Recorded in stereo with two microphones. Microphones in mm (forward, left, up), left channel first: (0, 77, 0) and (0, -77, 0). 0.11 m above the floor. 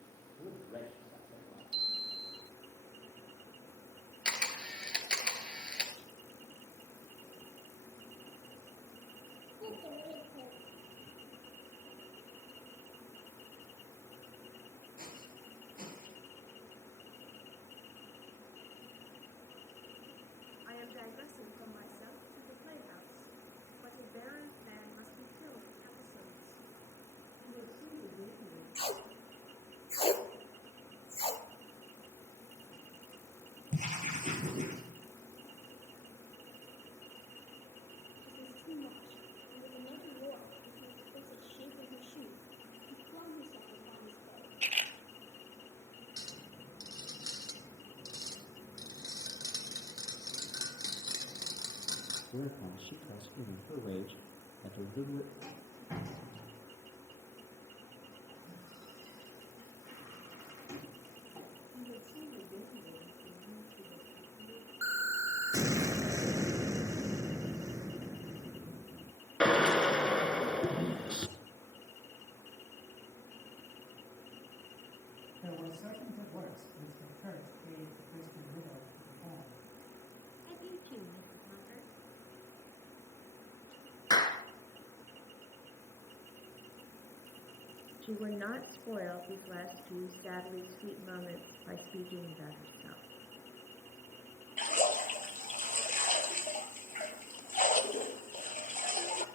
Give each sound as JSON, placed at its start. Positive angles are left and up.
{"t": 0.4, "sound": "a man speaking", "side_deg": -10, "distance_m": 4.0}
{"t": 1.7, "sound": "a chime", "side_deg": -35, "distance_m": 2.0}
{"t": 4.2, "sound": "a camera shutter", "side_deg": 5, "distance_m": 1.7}
{"t": 9.6, "sound": "a child speaking", "side_deg": -40, "distance_m": 1.1}
{"t": 15.0, "sound": "footsteps", "side_deg": -85, "distance_m": 5.0}
{"t": 20.6, "sound": "a woman speaking", "side_deg": -20, "distance_m": 1.3}
{"t": 27.4, "sound": "a woman speaking", "side_deg": -5, "distance_m": 4.0}
{"t": 28.8, "sound": "tape being pulled", "side_deg": 45, "distance_m": 0.9}
{"t": 33.7, "sound": "writing", "side_deg": -60, "distance_m": 3.0}
{"t": 38.3, "sound": "a woman speaking", "side_deg": 50, "distance_m": 3.0}
{"t": 44.6, "sound": "a camera shutter", "side_deg": -55, "distance_m": 0.8}
{"t": 46.2, "sound": "a clink", "side_deg": -30, "distance_m": 1.0}
{"t": 52.3, "sound": "a man speaking", "side_deg": 40, "distance_m": 2.0}
{"t": 55.4, "sound": "a rattle", "side_deg": -25, "distance_m": 8.5}
{"t": 61.7, "sound": "a woman speaking", "side_deg": -40, "distance_m": 2.0}
{"t": 64.8, "sound": "an explosion", "side_deg": -25, "distance_m": 0.5}
{"t": 69.4, "sound": "a drill", "side_deg": 5, "distance_m": 0.9}
{"t": 75.4, "sound": "a man speaking", "side_deg": 0, "distance_m": 6.5}
{"t": 80.5, "sound": "a woman speaking", "side_deg": 10, "distance_m": 1.4}
{"t": 84.1, "sound": "a clap", "side_deg": 30, "distance_m": 1.4}
{"t": 88.0, "sound": "a woman speaking", "side_deg": -10, "distance_m": 1.1}
{"t": 94.6, "sound": "a splash", "side_deg": 70, "distance_m": 0.7}